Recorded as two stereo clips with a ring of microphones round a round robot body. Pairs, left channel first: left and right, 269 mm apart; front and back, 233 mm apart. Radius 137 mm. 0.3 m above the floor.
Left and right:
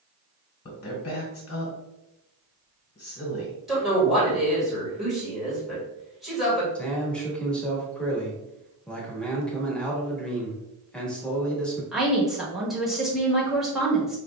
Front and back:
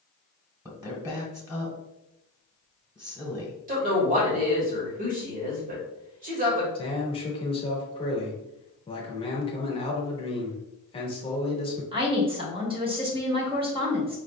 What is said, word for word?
Put their backs up. Silly. Don't know what it is or who she is, but she's up and Sam shook himself queerly, like a man coming out of a dream, and slowly dismissed. I need someone to assist me in my correspondence.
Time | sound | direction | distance
0.7 | a woman speaking | 100° left | 1.4 m
3.7 | a woman speaking | straight behind | 1.5 m
6.8 | a man speaking | 10° left | 0.9 m
11.9 | a woman speaking | 175° right | 1.0 m